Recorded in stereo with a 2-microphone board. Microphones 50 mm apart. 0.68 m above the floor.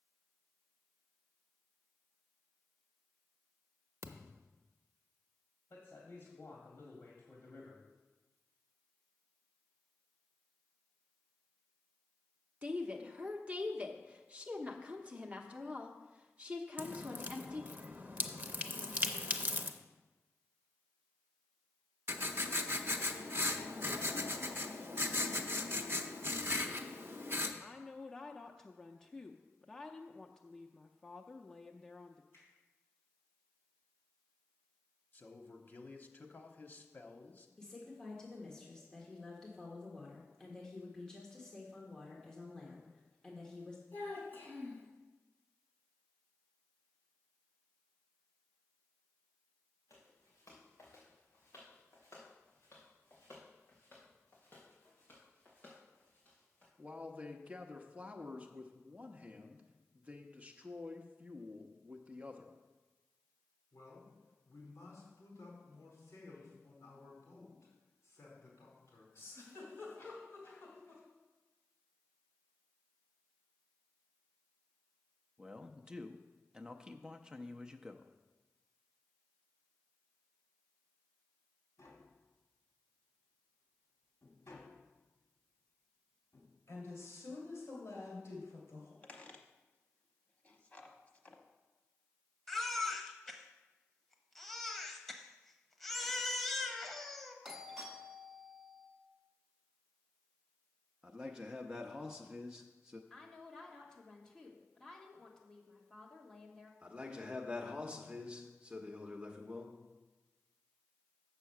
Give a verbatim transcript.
Let's at least walk a little way toward the river. David, her David! She had not come to him after all. She had come to an empty... I knowed I'd ought to run too, but I didn't want to leave my father laying there on the... So Virgilius took off his spells. He signified to the mistress that he loved to follow the water, and that he would be just as safe on water as on land, and that he was... While they gather flowers with one hand, they destroy fuel with the other. Well, we must put up more sails on our boat, said the doctor. Well, do, and I'll keep watch on you as you go. And as soon as the lad did from the hole, I'd like to have that horse of his. So I know what I'd ought to run too, but I didn't want to leave my father laying there. I'd like to have that horse of his, said the elder Leffingwell.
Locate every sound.
4.0 s a thud: 65° right (ahead or behind), 0.7 m
5.7 s a man speaking: 55° left (ahead or behind), 1.5 m
12.6 s a woman speaking: 25° right (ahead or behind), 1.0 m
16.8 s dripping: 35° right (ahead or behind), 0.5 m
22.1 s writing: 50° right (ahead or behind), 0.7 m
27.6 s a woman speaking: 10° left (ahead or behind), 0.5 m
32.3 s a finger snap: 50° left (ahead or behind), 5 m
35.1 s a man speaking: 35° left (ahead or behind), 1.0 m
37.6 s a woman speaking: 15° left (ahead or behind), 1.6 m
43.9 s a child speaking: 35° left (ahead or behind), 4.5 m
49.9 s footsteps: 80° left, 4 m; by 56.7 s 30° left (ahead or behind), 6 m
56.8 s a man speaking: 30° right (ahead or behind), 0.9 m
63.7 s a man speaking: 70° left (ahead or behind), 4.5 m
69.2 s a giggle: 50° left (ahead or behind), 2.5 m
75.4 s a man speaking: 15° right (ahead or behind), 0.5 m
81.8 s tapping: 80° left, 2 m
86.7 s a woman speaking: 75° left (ahead or behind), 2.5 m
89.0 s a squeak: 30° left (ahead or behind), 0.9 m
92.5 s a baby crying: 5° left (ahead or behind), 0.9 m
97.5 s a doorbell: 10° right (ahead or behind), 1.5 m
101.0 s a man speaking: 15° right (ahead or behind), 0.6 m
103.1 s a woman speaking: 15° left (ahead or behind), 1.6 m
106.8 s a man speaking: 20° right (ahead or behind), 1.3 m